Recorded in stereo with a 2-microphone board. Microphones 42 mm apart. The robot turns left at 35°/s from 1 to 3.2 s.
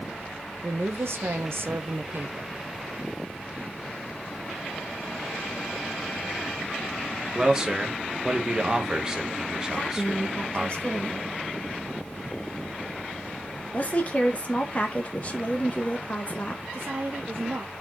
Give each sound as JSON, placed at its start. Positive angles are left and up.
{"t": 0.6, "sound": "a woman speaking", "azimuth_deg": -80, "distance_m": 1.1}
{"t": 7.3, "sound": "a man speaking", "side_deg": -15, "distance_m": 1.5}
{"t": 9.7, "sound": "a woman speaking", "side_deg": 30, "distance_m": 1.8}
{"t": 13.7, "sound": "a woman speaking", "side_deg": 35, "distance_m": 1.6}
{"t": 16.7, "sound": "a woman speaking", "side_deg": -50, "distance_m": 0.7}